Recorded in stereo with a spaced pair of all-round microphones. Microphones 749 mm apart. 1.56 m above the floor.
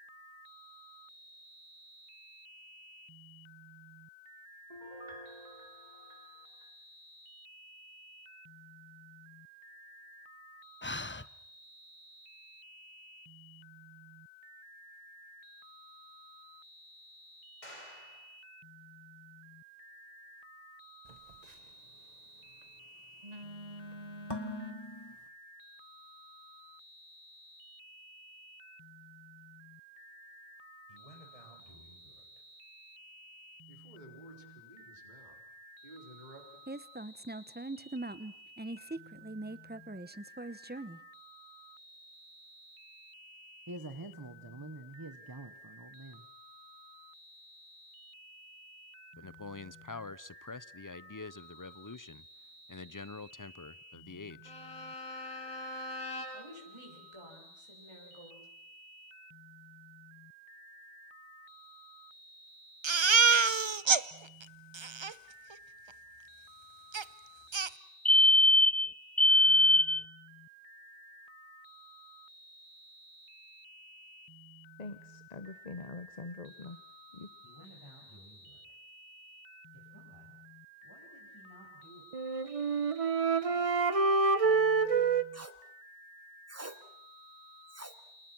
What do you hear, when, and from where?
4.7 s a piano: 60° right (ahead or behind), 4 m
10.8 s breathing: 15° left (ahead or behind), 0.6 m
17.6 s a clap: 75° left (ahead or behind), 8.5 m
21.1 s a phone buzzing: 60° right (ahead or behind), 1.8 m
24.3 s dishes clattering: 30° left (ahead or behind), 2 m
30.9 s a man speaking: 50° left (ahead or behind), 7 m
33.7 s a man speaking: 85° right, 5 m
36.7 s a woman speaking: 15° right (ahead or behind), 1.0 m
43.7 s a man speaking: 30° right (ahead or behind), 1.3 m
49.2 s a man speaking: 30° left (ahead or behind), 0.6 m
54.5 s a violin: 10° left (ahead or behind), 8.5 m
56.3 s a woman speaking: 40° right (ahead or behind), 7 m
62.8 s a baby crying: 40° right (ahead or behind), 0.8 m
68.0 s a fire alarm: 10° left (ahead or behind), 0.6 m
74.8 s a woman speaking: 60° left (ahead or behind), 1.1 m
77.4 s a man speaking: 30° left (ahead or behind), 7 m
82.1 s a flute: 50° right (ahead or behind), 1.3 m
85.3 s tape being pulled: 20° right (ahead or behind), 1.4 m